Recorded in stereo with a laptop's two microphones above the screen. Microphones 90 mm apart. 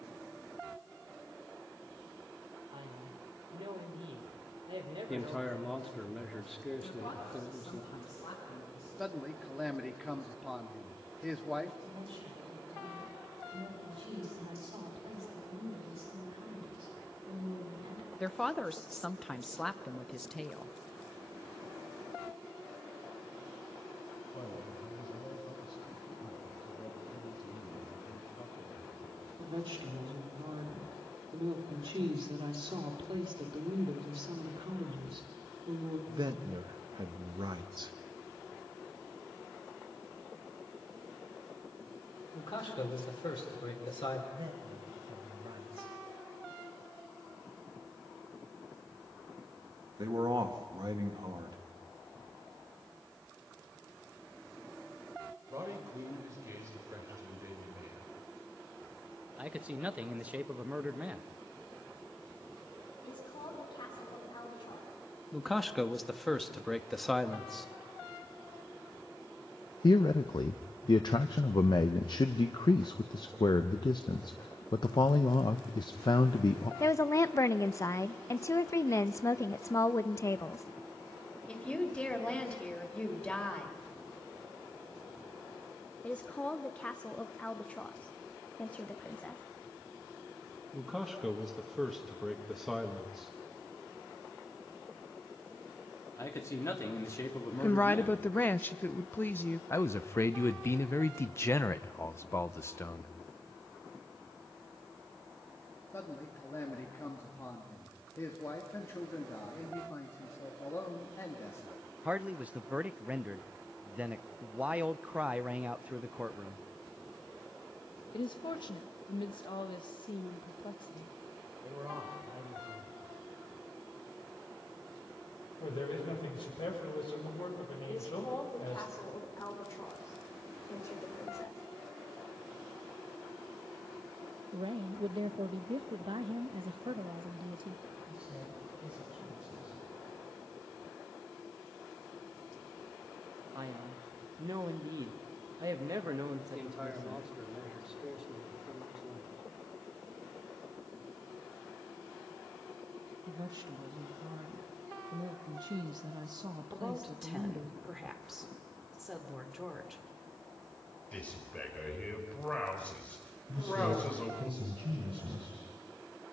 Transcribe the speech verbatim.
The entire monster measured scarcely a foot in length. Suddenly, calamity comes upon him. His wife, their fathers sometimes slapped them with his tail. The vegetables in the garden, the milk and cheese that I saw placed at the windows of some of the cottages were more... Ventnor had been right. Lukashka was the first to break the silence. They were off, riding hard. Roddy glued his gaze to French's invading man. I could see nothing in the shape of a murdered man. It's called the Castle of Albatross. Lukashka was the first to break the silence. Theoretically, the attraction of a magnet should decrease with the square of the distance, but the falling off is found to be... There was a lamp burning inside, and two or three men smoking at small wooden tables. If you dare land here, you die. It is called the Castle of Albatross, answered the princess. Lukashka was the first to break the silence. I could see nothing in the shape of a murdered man. Ride about the ranch if it would please you. I was afraid you had been a very degenerate, Osbaldistone. Suddenly, calamity comes upon him. His wife and children die, and he finds himself alone and desolate. Hardly was the verdict rendered, then a wild cry rang out through the courtroom. It is fortunate, amidst all this seeming perplexity. They were off, riding home. For there is nothing superfluous in the work of an angel. It is called the Castle of Albatross, answered the princess. Rain would therefore be gifted by him as a fertilizing deity. He said his excellencies. Ion, no indeed. I have never known such the entire monster measured scarcely a foot in length. The vegetables in the garden, the milk and cheese that I saw placed at the window. Perhaps, said Lord George. This beggar here brouses. Brouses over.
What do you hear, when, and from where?
2.7 s a man speaking: 75° right (ahead or behind), 4 m
5.1 s a man speaking: centre (ahead or behind), 2 m
6.8 s a woman speaking: 80° left, 8.5 m
9.0 s a man speaking: centre (ahead or behind), 2 m
11.8 s a woman speaking: 85° right, 8 m
18.2 s a woman speaking: 5° left (ahead or behind), 0.7 m
24.3 s a man speaking: 60° left (ahead or behind), 9 m
29.4 s a woman speaking: 65° right (ahead or behind), 3 m
36.1 s a man speaking: 55° right (ahead or behind), 1.4 m
42.3 s a man speaking: 70° left (ahead or behind), 3 m
44.3 s a man speaking: 65° right (ahead or behind), 6 m
50.0 s a man speaking: 50° right (ahead or behind), 1.7 m
55.5 s a man speaking: 35° right (ahead or behind), 5.5 m
59.4 s a man speaking: 15° right (ahead or behind), 0.6 m
63.0 s a woman speaking: 60° left (ahead or behind), 7 m
65.3 s a man speaking: centre (ahead or behind), 1.3 m
69.8 s a man speaking: 55° left (ahead or behind), 0.6 m
76.8 s a woman speaking: 35° left (ahead or behind), 0.6 m
81.5 s a woman speaking: 15° left (ahead or behind), 2 m
86.0 s a woman speaking: 15° left (ahead or behind), 0.7 m
90.7 s a man speaking: 5° left (ahead or behind), 1.1 m
96.2 s a man speaking: 35° left (ahead or behind), 3 m
97.6 s a woman speaking: 20° left (ahead or behind), 0.7 m
99.7 s a man speaking: 30° left (ahead or behind), 0.6 m
105.9 s a man speaking: 30° left (ahead or behind), 2.5 m
112.0 s a man speaking: 15° right (ahead or behind), 0.5 m
118.1 s a woman speaking: 60° left (ahead or behind), 1.4 m
121.6 s a man speaking: 30° right (ahead or behind), 4 m
125.6 s a man speaking: 70° left (ahead or behind), 6 m
127.9 s a woman speaking: 30° left (ahead or behind), 4.5 m
134.5 s a woman speaking: 70° right (ahead or behind), 0.9 m
138.1 s a man speaking: 15° right (ahead or behind), 5 m
143.6 s a man speaking: 45° right (ahead or behind), 1.1 m
146.5 s a man speaking: 10° right (ahead or behind), 1.8 m
153.3 s a woman speaking: 50° right (ahead or behind), 1.5 m
156.7 s a woman speaking: 5° right (ahead or behind), 3.5 m
161.1 s a man speaking: 15° left (ahead or behind), 5.5 m
163.5 s a man speaking: 75° right (ahead or behind), 5 m